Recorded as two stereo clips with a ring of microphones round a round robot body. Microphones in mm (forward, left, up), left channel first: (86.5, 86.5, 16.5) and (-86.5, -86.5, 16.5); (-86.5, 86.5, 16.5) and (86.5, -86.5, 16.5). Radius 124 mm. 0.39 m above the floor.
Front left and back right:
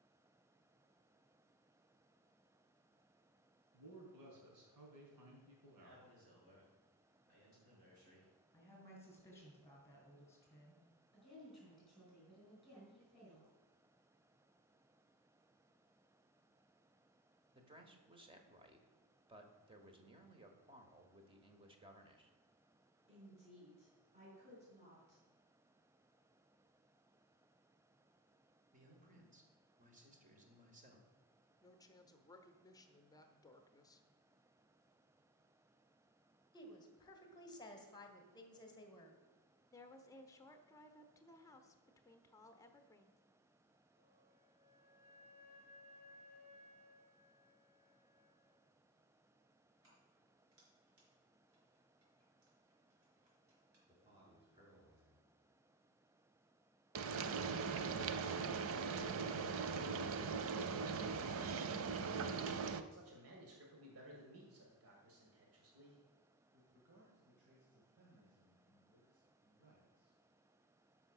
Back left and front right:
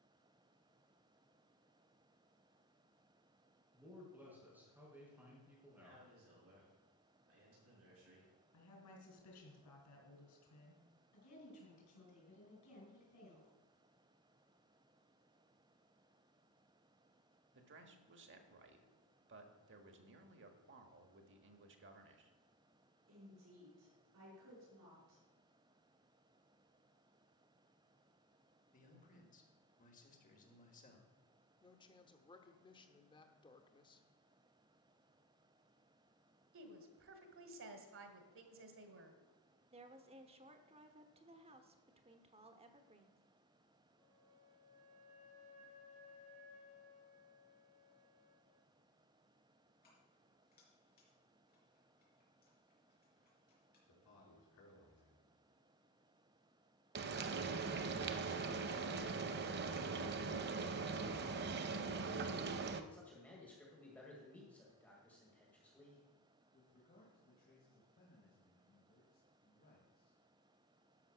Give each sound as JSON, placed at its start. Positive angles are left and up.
{"t": 3.7, "sound": "a man speaking", "azimuth_deg": -130, "distance_m": 4.0}
{"t": 5.8, "sound": "a man speaking", "azimuth_deg": -80, "distance_m": 6.0}
{"t": 8.5, "sound": "a woman speaking", "azimuth_deg": 125, "distance_m": 3.0}
{"t": 11.1, "sound": "a woman speaking", "azimuth_deg": 135, "distance_m": 5.0}
{"t": 17.6, "sound": "a man speaking", "azimuth_deg": -70, "distance_m": 1.4}
{"t": 23.1, "sound": "a woman speaking", "azimuth_deg": -70, "distance_m": 5.5}
{"t": 28.7, "sound": "a man speaking", "azimuth_deg": 180, "distance_m": 1.9}
{"t": 31.6, "sound": "a woman speaking", "azimuth_deg": 95, "distance_m": 1.0}
{"t": 36.5, "sound": "a woman speaking", "azimuth_deg": -25, "distance_m": 1.5}
{"t": 39.7, "sound": "a woman speaking", "azimuth_deg": -15, "distance_m": 1.0}
{"t": 44.0, "sound": "a flute", "azimuth_deg": -80, "distance_m": 1.7}
{"t": 49.8, "sound": "keys jangling", "azimuth_deg": -170, "distance_m": 4.0}
{"t": 53.9, "sound": "a man speaking", "azimuth_deg": 155, "distance_m": 5.5}
{"t": 57.0, "sound": "frying", "azimuth_deg": -95, "distance_m": 0.6}
{"t": 62.9, "sound": "a man speaking", "azimuth_deg": -140, "distance_m": 2.0}
{"t": 66.5, "sound": "a man speaking", "azimuth_deg": -175, "distance_m": 1.8}